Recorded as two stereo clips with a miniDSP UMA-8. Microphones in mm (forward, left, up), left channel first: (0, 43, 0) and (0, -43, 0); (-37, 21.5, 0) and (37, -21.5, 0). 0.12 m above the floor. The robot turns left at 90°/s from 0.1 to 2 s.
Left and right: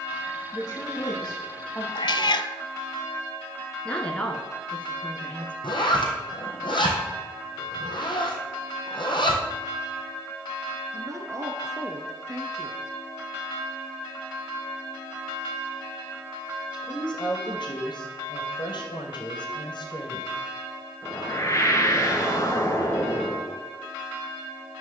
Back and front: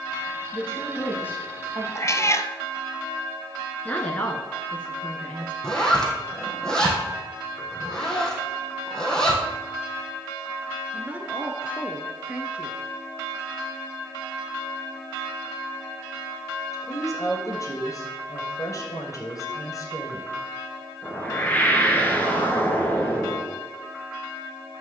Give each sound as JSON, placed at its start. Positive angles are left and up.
{"t": 0.5, "sound": "a woman speaking", "azimuth_deg": 150, "distance_m": 4.5}
{"t": 1.9, "sound": "a cat meowing", "azimuth_deg": 105, "distance_m": 0.7}
{"t": 3.9, "sound": "a woman speaking", "azimuth_deg": 130, "distance_m": 1.2}
{"t": 5.6, "sound": "a zipper", "azimuth_deg": 70, "distance_m": 2.5}
{"t": 10.9, "sound": "a woman speaking", "azimuth_deg": -95, "distance_m": 1.4}
{"t": 16.7, "sound": "a woman speaking", "azimuth_deg": 105, "distance_m": 3.0}
{"t": 21.0, "sound": "a whoosh", "azimuth_deg": 95, "distance_m": 1.6}